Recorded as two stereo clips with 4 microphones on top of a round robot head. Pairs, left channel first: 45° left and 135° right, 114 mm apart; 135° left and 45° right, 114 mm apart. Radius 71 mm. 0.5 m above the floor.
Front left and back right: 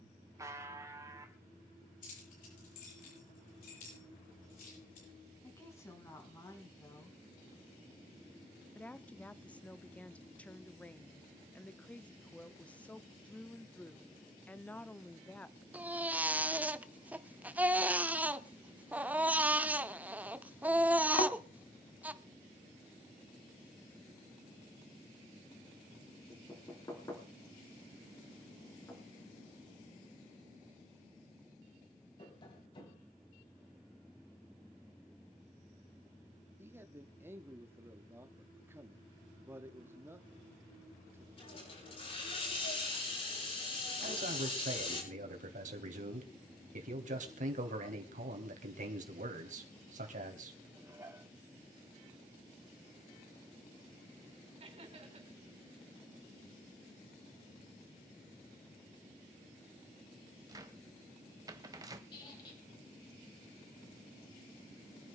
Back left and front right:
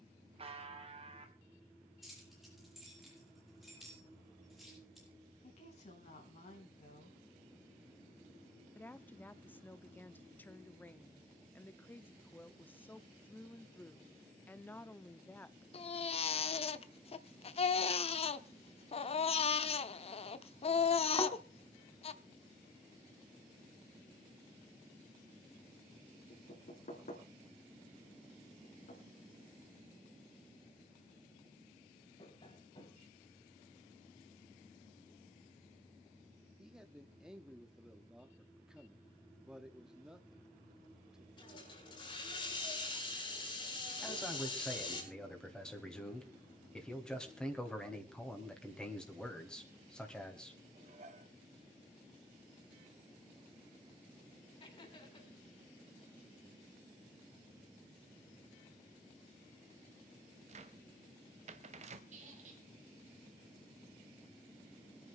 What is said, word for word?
I guess he'll not mind, though. But after that the snow began to turn to rain, and the crazy colt was soaked through and through, and not only that, but he had been angry with the little doctor for coming, but it was nothing to the As I was saying, the other professor resumed, if you'll just think over any poem that contains the words, such as,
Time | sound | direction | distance
0.4 | a buzzer | 75° right | 2 m
2.0 | keys jangling | 45° left | 9.5 m
5.4 | a woman speaking | 110° left | 5 m
8.8 | a woman speaking | 95° left | 0.6 m
15.7 | a baby crying | 150° left | 0.9 m
21.2 | a thud | 75° left | 1.6 m
26.3 | knocking | 110° left | 4.5 m
32.2 | tapping | 90° left | 4 m
36.6 | a man speaking | 115° right | 1.0 m
41.4 | a hiss | 85° left | 7 m
44.0 | a man speaking | 140° right | 3 m
50.8 | dishes clattering | 70° right | 1.8 m
54.6 | laughter | straight behind | 4 m
60.5 | a cupboard door | 75° right | 1.2 m
62.1 | a squeak | 10° right | 3.5 m